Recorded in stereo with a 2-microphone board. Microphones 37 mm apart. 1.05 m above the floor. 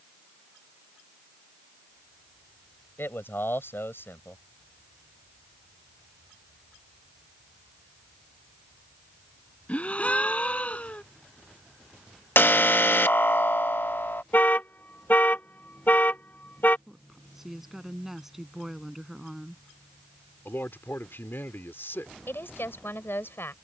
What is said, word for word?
It was all so simple. She's got a nasty boil under her arm. A large part of humanity is sick. It is just one of those facts.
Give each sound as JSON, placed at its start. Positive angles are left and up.
{"t": 3.0, "sound": "a man speaking", "side_deg": 75}
{"t": 9.7, "sound": "a gasp", "side_deg": 35}
{"t": 12.4, "sound": "an alarm", "side_deg": 60}
{"t": 14.3, "sound": "an alarm", "side_deg": 60}
{"t": 16.9, "sound": "a woman speaking", "side_deg": -5}
{"t": 20.4, "sound": "a man speaking", "side_deg": 75}
{"t": 22.3, "sound": "a woman speaking", "side_deg": 85}